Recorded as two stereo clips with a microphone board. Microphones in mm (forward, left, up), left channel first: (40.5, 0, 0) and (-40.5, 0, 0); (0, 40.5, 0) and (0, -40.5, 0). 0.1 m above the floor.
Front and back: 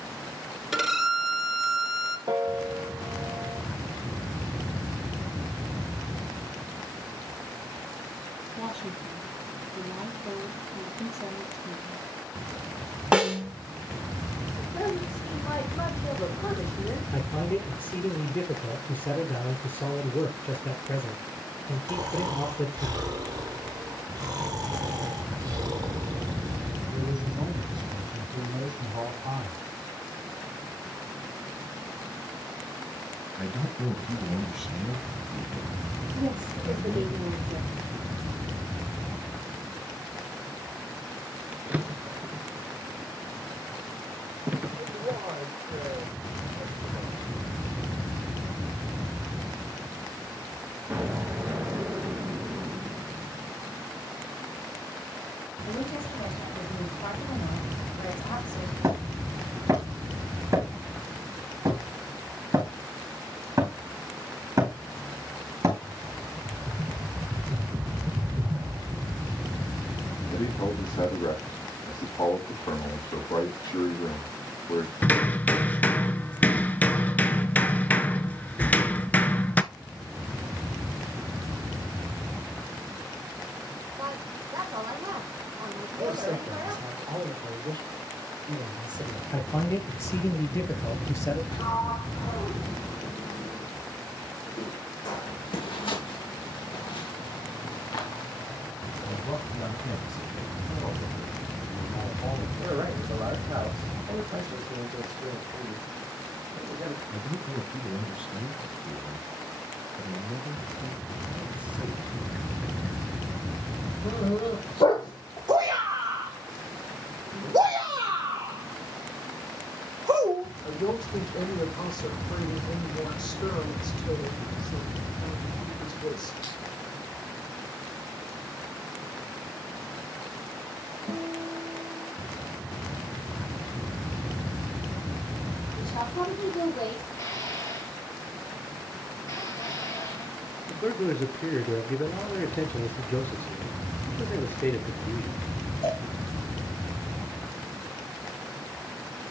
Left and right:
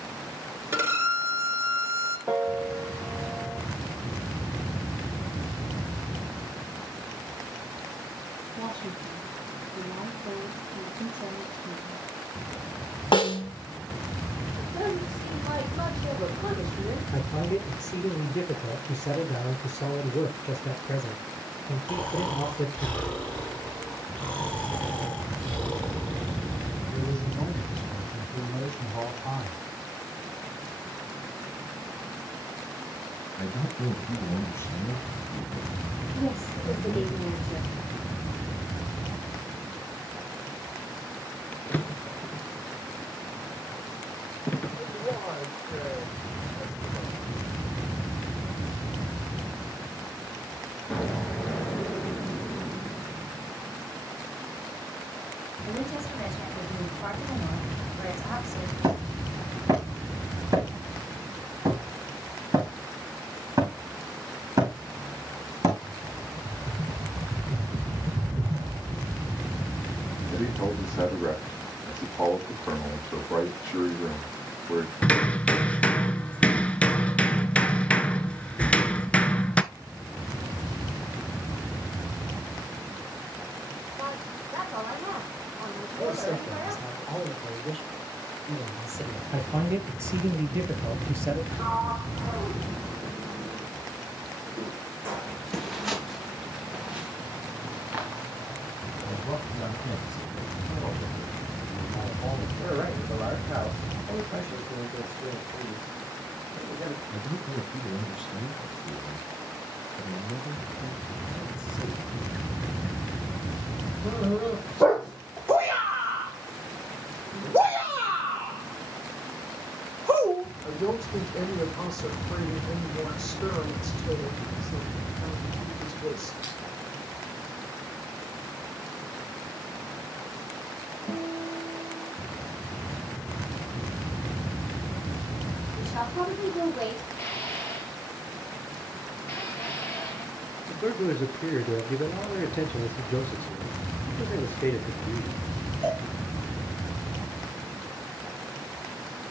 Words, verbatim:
Washington, July third, nineteen seventeen. It doesn't seem like much of a punishment. I find it exceedingly difficult to settle down to solid work just at present, and keep putting off the task. It is a bonus and promotion of all time. I don't know if you will understand, Theodore. Yes, is the waiting answer. The Winchester Regiment was moved far to the north, where its officers Eddie held his head erect as he followed the colonel into a bright, cheery room, where he But that's all I have. On my tour or anywhere else. Have all that they wish for, even in the city. I find it exceedingly difficult to settle. I've brought the young things to take a tour over here. You were nice home. You were right. It was a large house. Only partially seen through a screen of trees. But it was everything. I don't know if you will understand, Theodore, but I never felt quite safe like that. I don't think any of us are craving any more experiments, Taylor, he said, trying to keep his voice. We shall probably will wait. The burglars appear to have given all their attention to Mister Joseph's room, which was in a state of confusion.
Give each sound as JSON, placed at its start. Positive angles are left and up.
{"t": 0.7, "sound": "a violin", "azimuth_deg": -100, "distance_m": 1.0}
{"t": 2.3, "sound": "a piano", "azimuth_deg": -160, "distance_m": 1.7}
{"t": 8.6, "sound": "a woman speaking", "azimuth_deg": -95, "distance_m": 3.0}
{"t": 13.1, "sound": "a snare drum", "azimuth_deg": 100, "distance_m": 1.1}
{"t": 14.6, "sound": "a woman speaking", "azimuth_deg": -55, "distance_m": 4.0}
{"t": 17.1, "sound": "a man speaking", "azimuth_deg": 40, "distance_m": 1.9}
{"t": 21.9, "sound": "snoring", "azimuth_deg": 160, "distance_m": 2.0}
{"t": 26.9, "sound": "a man speaking", "azimuth_deg": 175, "distance_m": 5.0}
{"t": 33.4, "sound": "a man speaking", "azimuth_deg": 100, "distance_m": 2.0}
{"t": 36.1, "sound": "a woman speaking", "azimuth_deg": 175, "distance_m": 3.0}
{"t": 41.5, "sound": "a drawer", "azimuth_deg": 130, "distance_m": 0.6}
{"t": 44.8, "sound": "a man speaking", "azimuth_deg": -175, "distance_m": 5.0}
{"t": 50.9, "sound": "an explosion", "azimuth_deg": 165, "distance_m": 1.3}
{"t": 55.6, "sound": "a woman speaking", "azimuth_deg": -5, "distance_m": 7.0}
{"t": 58.8, "sound": "hammering", "azimuth_deg": -135, "distance_m": 5.0}
{"t": 65.8, "sound": "a rattle", "azimuth_deg": -125, "distance_m": 3.5}
{"t": 70.3, "sound": "a man speaking", "azimuth_deg": -20, "distance_m": 6.5}
{"t": 75.0, "sound": "hammering", "azimuth_deg": 35, "distance_m": 0.6}
{"t": 84.0, "sound": "a woman speaking", "azimuth_deg": -150, "distance_m": 4.0}
{"t": 86.0, "sound": "a man speaking", "azimuth_deg": 180, "distance_m": 3.5}
{"t": 89.3, "sound": "a man speaking", "azimuth_deg": -45, "distance_m": 2.5}
{"t": 91.5, "sound": "a sliding door", "azimuth_deg": -25, "distance_m": 5.5}
{"t": 95.1, "sound": "footsteps", "azimuth_deg": 10, "distance_m": 2.5}
{"t": 99.0, "sound": "a man speaking", "azimuth_deg": 30, "distance_m": 2.5}
{"t": 102.6, "sound": "a man speaking", "azimuth_deg": -150, "distance_m": 4.5}
{"t": 107.1, "sound": "a man speaking", "azimuth_deg": -145, "distance_m": 1.3}
{"t": 114.0, "sound": "a dog barking", "azimuth_deg": 0, "distance_m": 5.0}
{"t": 115.5, "sound": "a shout", "azimuth_deg": -155, "distance_m": 5.5}
{"t": 120.6, "sound": "a woman speaking", "azimuth_deg": 10, "distance_m": 4.5}
{"t": 126.4, "sound": "crushing", "azimuth_deg": -30, "distance_m": 3.5}
{"t": 131.1, "sound": "a guitar", "azimuth_deg": -170, "distance_m": 1.8}
{"t": 135.8, "sound": "a woman speaking", "azimuth_deg": -5, "distance_m": 6.0}
{"t": 137.1, "sound": "dishes clattering", "azimuth_deg": 35, "distance_m": 1.8}
{"t": 140.7, "sound": "a man speaking", "azimuth_deg": 45, "distance_m": 1.8}
{"t": 145.8, "sound": "a cowbell", "azimuth_deg": -15, "distance_m": 6.0}